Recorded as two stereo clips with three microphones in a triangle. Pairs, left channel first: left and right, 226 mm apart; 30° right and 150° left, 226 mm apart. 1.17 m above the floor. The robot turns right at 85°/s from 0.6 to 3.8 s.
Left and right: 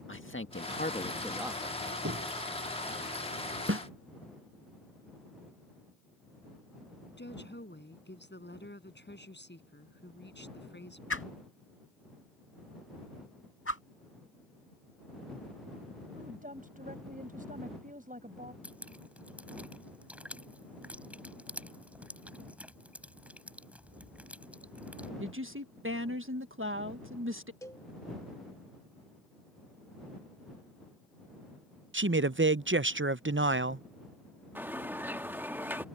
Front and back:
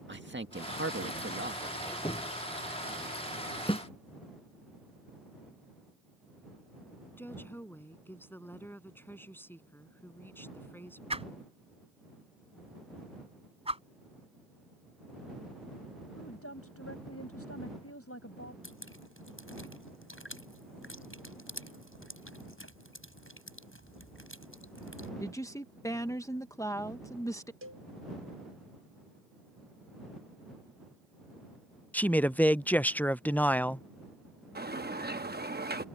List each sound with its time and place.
0.1 s a man speaking: 115° left; by 1.7 s 150° right
1.8 s a squeak: 120° right; by 2.3 s 80° right
3.7 s a snare drum: 95° right; by 3.9 s 90° right
7.2 s a woman speaking: 50° left
11.1 s a whoosh: 90° left
16.2 s a woman speaking: 35° right
18.6 s dripping: 5° right
25.2 s a woman speaking: 105° right
27.6 s a cowbell: 165° left
31.9 s a man speaking: 115° right
34.5 s a bird: 170° right